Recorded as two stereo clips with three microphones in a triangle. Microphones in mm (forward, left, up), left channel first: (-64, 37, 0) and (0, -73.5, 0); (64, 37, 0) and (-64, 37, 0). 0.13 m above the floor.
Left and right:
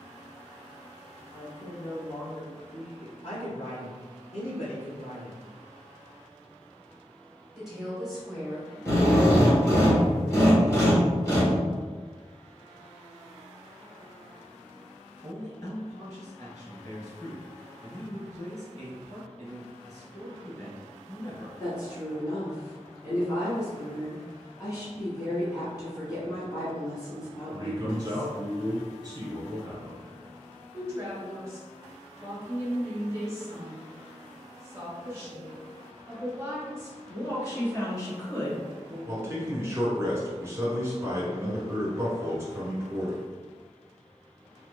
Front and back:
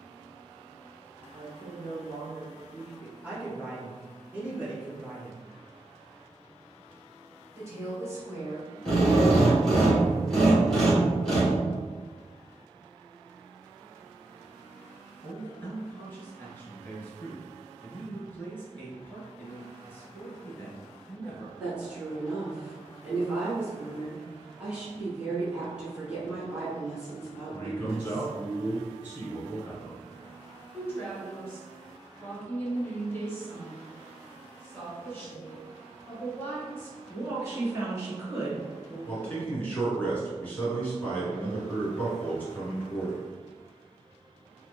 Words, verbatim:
I can no longer believe it. I could ride it. Anybody could ride it. The tail was square. Only unconscious action bears fruit, and you who plays a part in a sport event never. That's true enough. And if I was Bernard, I should be very apt to forget my Bible lessons about when he comes out, we will see what will happen. Two travelers, walking in the noonday sun, saw the shade of the wilds. Walk she found she could. While taking a short rest, we suddenly spied another herd of buffaloes coming toward it.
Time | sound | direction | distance
1.3 | a woman speaking | 100° left | 1.9 m
3.2 | a man speaking | 105° left | 1.9 m
7.5 | a woman speaking | 145° right | 1.7 m
8.8 | a drill | 80° left | 1.3 m
15.2 | a man speaking | 70° left | 1.5 m
21.6 | a woman speaking | 105° left | 1.3 m
27.5 | a man speaking | 50° right | 1.6 m
30.7 | a woman speaking | 35° right | 1.3 m
37.1 | a woman speaking | 150° left | 1.6 m
39.1 | a man speaking | 50° right | 1.1 m